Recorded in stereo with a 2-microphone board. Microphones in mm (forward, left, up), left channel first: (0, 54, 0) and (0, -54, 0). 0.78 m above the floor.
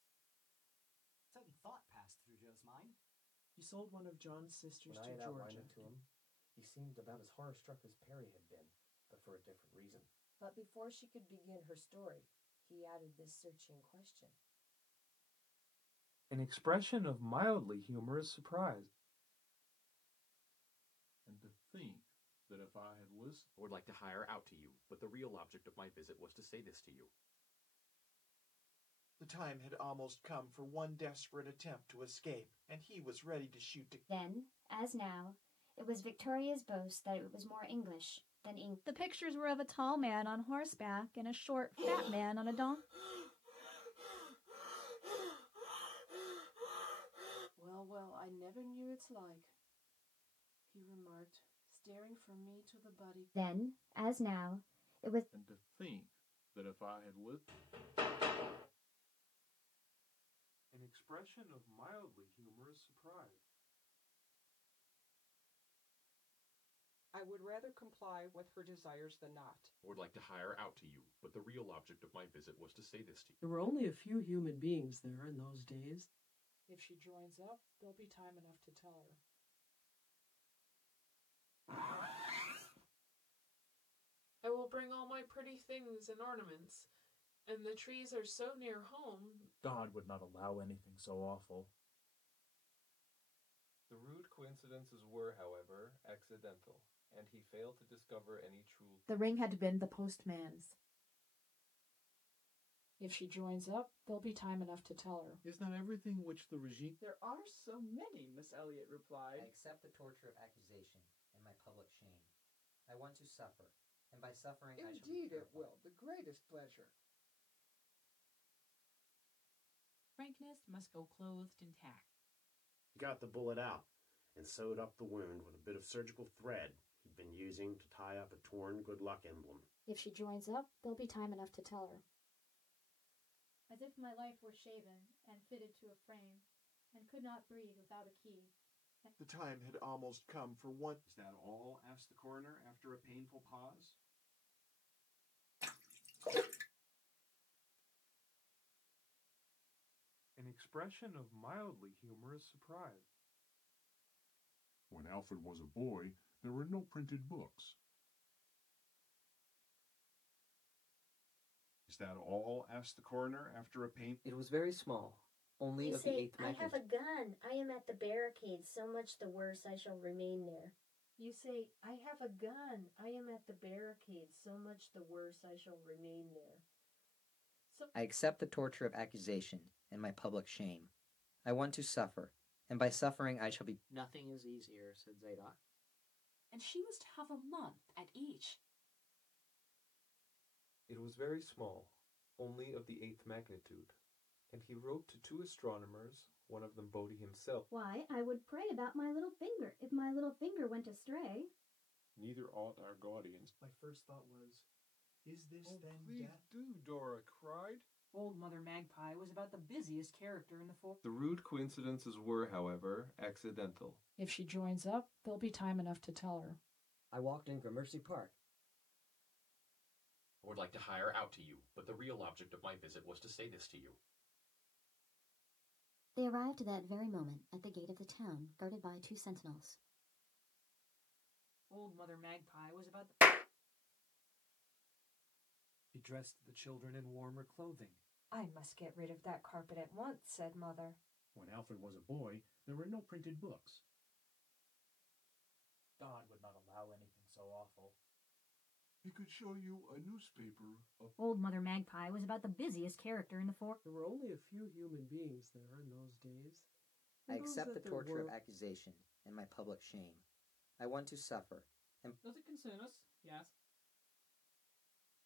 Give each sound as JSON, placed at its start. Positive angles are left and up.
{"t": 1.3, "sound": "a man speaking", "side_deg": -35, "distance_m": 2.5}
{"t": 3.6, "sound": "a woman speaking", "side_deg": -50, "distance_m": 1.4}
{"t": 4.9, "sound": "a man speaking", "side_deg": -65, "distance_m": 1.9}
{"t": 10.4, "sound": "a woman speaking", "side_deg": -60, "distance_m": 2.0}
{"t": 16.3, "sound": "a man speaking", "side_deg": -45, "distance_m": 0.7}
{"t": 21.3, "sound": "a man speaking", "side_deg": -55, "distance_m": 1.1}
{"t": 23.6, "sound": "a man speaking", "side_deg": 25, "distance_m": 0.8}
{"t": 29.2, "sound": "a man speaking", "side_deg": -40, "distance_m": 1.9}
{"t": 34.1, "sound": "a woman speaking", "side_deg": -55, "distance_m": 1.6}
{"t": 38.9, "sound": "a woman speaking", "side_deg": -10, "distance_m": 0.5}
{"t": 41.8, "sound": "breathing", "side_deg": -85, "distance_m": 2.0}
{"t": 47.6, "sound": "a woman speaking", "side_deg": -55, "distance_m": 1.6}
{"t": 53.4, "sound": "a woman speaking", "side_deg": -35, "distance_m": 0.6}
{"t": 55.3, "sound": "a man speaking", "side_deg": -10, "distance_m": 0.8}
{"t": 57.5, "sound": "hammering", "side_deg": -55, "distance_m": 1.4}
{"t": 60.7, "sound": "a man speaking", "side_deg": -65, "distance_m": 1.7}
{"t": 67.1, "sound": "a woman speaking", "side_deg": -45, "distance_m": 2.0}
{"t": 69.8, "sound": "a man speaking", "side_deg": 0, "distance_m": 0.8}
{"t": 73.4, "sound": "a woman speaking", "side_deg": 15, "distance_m": 1.3}
{"t": 76.7, "sound": "a woman speaking", "side_deg": -75, "distance_m": 2.0}
{"t": 81.7, "sound": "a zipper", "side_deg": -75, "distance_m": 1.0}
{"t": 84.4, "sound": "a woman speaking", "side_deg": -70, "distance_m": 3.0}
{"t": 89.6, "sound": "a man speaking", "side_deg": 50, "distance_m": 0.7}
{"t": 93.9, "sound": "a man speaking", "side_deg": -65, "distance_m": 1.8}
{"t": 99.1, "sound": "a woman speaking", "side_deg": -25, "distance_m": 0.6}
{"t": 103.0, "sound": "a woman speaking", "side_deg": -60, "distance_m": 1.9}
{"t": 105.4, "sound": "a man speaking", "side_deg": -15, "distance_m": 0.7}
{"t": 107.0, "sound": "a woman speaking", "side_deg": -55, "distance_m": 1.4}
{"t": 109.4, "sound": "a man speaking", "side_deg": -35, "distance_m": 2.5}
{"t": 114.8, "sound": "a woman speaking", "side_deg": -55, "distance_m": 1.2}
{"t": 120.2, "sound": "a woman speaking", "side_deg": 0, "distance_m": 1.4}
{"t": 123.0, "sound": "a man speaking", "side_deg": -30, "distance_m": 1.2}
{"t": 129.9, "sound": "a woman speaking", "side_deg": 35, "distance_m": 0.9}
{"t": 133.7, "sound": "a woman speaking", "side_deg": -60, "distance_m": 2.5}
{"t": 139.2, "sound": "a man speaking", "side_deg": -30, "distance_m": 1.3}
{"t": 141.1, "sound": "a man speaking", "side_deg": -25, "distance_m": 2.0}
{"t": 145.6, "sound": "a splash", "side_deg": -30, "distance_m": 1.2}
{"t": 150.4, "sound": "a man speaking", "side_deg": -15, "distance_m": 0.8}
{"t": 154.9, "sound": "a man speaking", "side_deg": 40, "distance_m": 0.8}
{"t": 161.9, "sound": "a man speaking", "side_deg": -5, "distance_m": 1.4}
{"t": 164.2, "sound": "a man speaking", "side_deg": -30, "distance_m": 1.3}
{"t": 165.8, "sound": "a woman speaking", "side_deg": -50, "distance_m": 2.5}
{"t": 171.2, "sound": "a woman speaking", "side_deg": -70, "distance_m": 2.5}
{"t": 177.9, "sound": "a man speaking", "side_deg": 5, "distance_m": 0.5}
{"t": 183.9, "sound": "a man speaking", "side_deg": -5, "distance_m": 1.3}
{"t": 186.5, "sound": "a woman speaking", "side_deg": -40, "distance_m": 1.9}
{"t": 190.9, "sound": "a man speaking", "side_deg": 30, "distance_m": 1.0}
{"t": 197.7, "sound": "a woman speaking", "side_deg": -45, "distance_m": 1.2}
{"t": 202.2, "sound": "a man speaking", "side_deg": -45, "distance_m": 0.8}
{"t": 203.6, "sound": "a man speaking", "side_deg": -70, "distance_m": 2.0}
{"t": 205.7, "sound": "a man speaking", "side_deg": -5, "distance_m": 1.2}
{"t": 208.1, "sound": "a woman speaking", "side_deg": -45, "distance_m": 1.6}
{"t": 211.0, "sound": "a man speaking", "side_deg": 0, "distance_m": 1.2}
{"t": 214.2, "sound": "a woman speaking", "side_deg": 0, "distance_m": 1.2}
{"t": 217.1, "sound": "a man speaking", "side_deg": -55, "distance_m": 0.9}
{"t": 220.4, "sound": "a man speaking", "side_deg": -75, "distance_m": 2.0}
{"t": 226.2, "sound": "a woman speaking", "side_deg": -40, "distance_m": 0.7}
{"t": 231.7, "sound": "a woman speaking", "side_deg": -55, "distance_m": 2.0}
{"t": 233.2, "sound": "a clap", "side_deg": -15, "distance_m": 0.8}
{"t": 235.9, "sound": "a man speaking", "side_deg": -20, "distance_m": 0.9}
{"t": 238.3, "sound": "a woman speaking", "side_deg": -55, "distance_m": 2.5}
{"t": 241.3, "sound": "a man speaking", "side_deg": -40, "distance_m": 0.9}
{"t": 246.0, "sound": "a man speaking", "side_deg": -50, "distance_m": 1.7}
{"t": 249.0, "sound": "a man speaking", "side_deg": -80, "distance_m": 2.5}
{"t": 251.2, "sound": "a woman speaking", "side_deg": 15, "distance_m": 0.6}
{"t": 253.8, "sound": "a woman speaking", "side_deg": -35, "distance_m": 0.8}
{"t": 257.3, "sound": "a man speaking", "side_deg": 35, "distance_m": 0.7}
{"t": 262.2, "sound": "a man speaking", "side_deg": -45, "distance_m": 1.3}